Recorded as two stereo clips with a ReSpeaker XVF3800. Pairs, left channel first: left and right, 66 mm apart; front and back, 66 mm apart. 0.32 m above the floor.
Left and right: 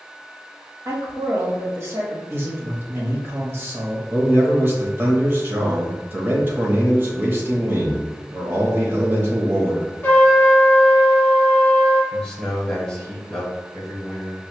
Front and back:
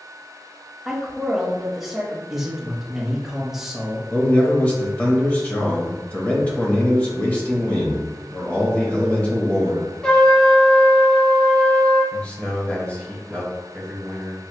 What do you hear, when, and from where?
0.8 s a woman speaking: 100° right, 1.2 m
2.3 s a man speaking: 100° right, 1.1 m
4.1 s a man speaking: 55° right, 1.1 m
10.0 s a trumpet: 55° left, 1.1 m
12.1 s a man speaking: 30° left, 1.5 m